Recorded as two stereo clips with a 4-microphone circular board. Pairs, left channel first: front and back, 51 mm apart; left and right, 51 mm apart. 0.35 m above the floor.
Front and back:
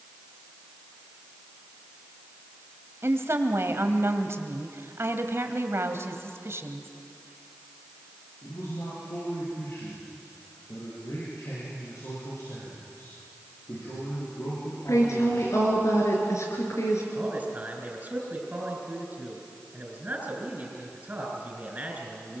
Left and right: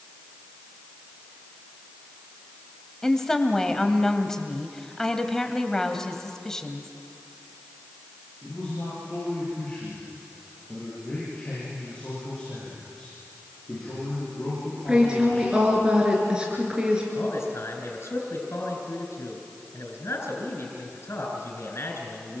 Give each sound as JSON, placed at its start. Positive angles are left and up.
{"t": 3.0, "sound": "a woman speaking", "azimuth_deg": 170, "distance_m": 1.9}
{"t": 8.4, "sound": "a man speaking", "azimuth_deg": 20, "distance_m": 9.5}
{"t": 14.9, "sound": "a woman speaking", "azimuth_deg": -15, "distance_m": 4.5}
{"t": 17.1, "sound": "a man speaking", "azimuth_deg": 120, "distance_m": 4.0}